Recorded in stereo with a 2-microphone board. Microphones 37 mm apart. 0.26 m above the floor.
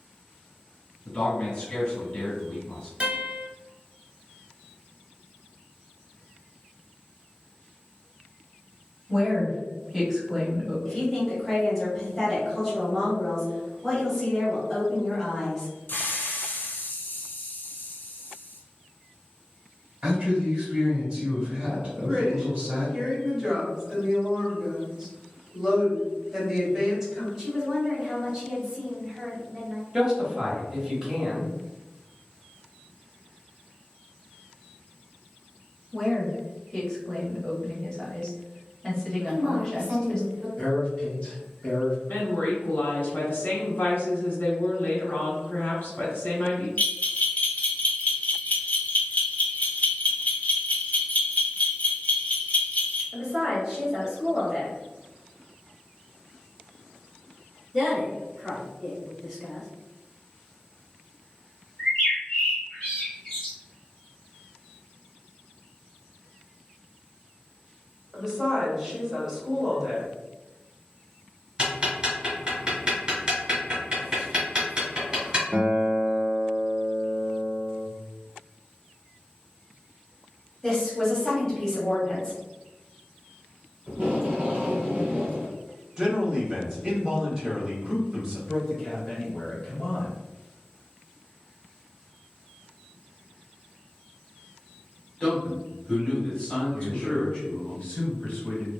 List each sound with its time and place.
1.1 s a man speaking: 15° left (ahead or behind), 1.9 m
3.0 s a guitar: 30° right (ahead or behind), 1.1 m
9.1 s a woman speaking: 5° right (ahead or behind), 1.4 m
10.8 s a woman speaking: centre (ahead or behind), 1.4 m
15.9 s a hiss: 65° left (ahead or behind), 0.6 m
20.0 s a man speaking: 35° right (ahead or behind), 1.9 m
21.9 s a woman speaking: 10° right (ahead or behind), 1.2 m
27.4 s a woman speaking: 20° right (ahead or behind), 1.3 m
29.9 s a man speaking: 15° right (ahead or behind), 1.0 m
35.9 s a woman speaking: 15° left (ahead or behind), 0.9 m
39.3 s a woman speaking: 25° right (ahead or behind), 1.5 m
40.6 s a man speaking: 25° left (ahead or behind), 1.0 m
42.1 s a woman speaking: 45° left (ahead or behind), 1.6 m
46.8 s a bell: 40° left (ahead or behind), 0.6 m
53.1 s a woman speaking: 20° right (ahead or behind), 1.1 m
57.7 s a woman speaking: 5° right (ahead or behind), 1.0 m
61.8 s a bird: 15° left (ahead or behind), 1.8 m
68.1 s a woman speaking: 10° right (ahead or behind), 1.4 m
71.6 s ticking: 25° right (ahead or behind), 1.6 m
75.5 s a guitar: 35° right (ahead or behind), 0.8 m
80.6 s a woman speaking: 10° left (ahead or behind), 1.2 m
83.9 s tape being pulled: 35° right (ahead or behind), 1.2 m
86.0 s a man speaking: 20° right (ahead or behind), 1.0 m
88.5 s a man speaking: 10° left (ahead or behind), 1.1 m
95.2 s a man speaking: 25° left (ahead or behind), 1.6 m
96.7 s a man speaking: 35° left (ahead or behind), 1.7 m